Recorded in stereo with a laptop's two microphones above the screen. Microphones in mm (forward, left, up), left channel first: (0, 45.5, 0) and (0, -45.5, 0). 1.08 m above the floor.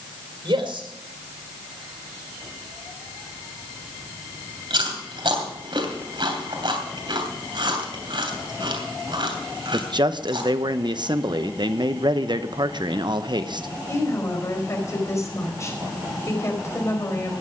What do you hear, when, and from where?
0.4 s a man speaking: 80° right, 3.5 m
4.7 s chewing: 70° right (ahead or behind), 3 m
9.7 s a man speaking: 60° right (ahead or behind), 0.8 m
13.9 s a woman speaking: 35° left (ahead or behind), 4.5 m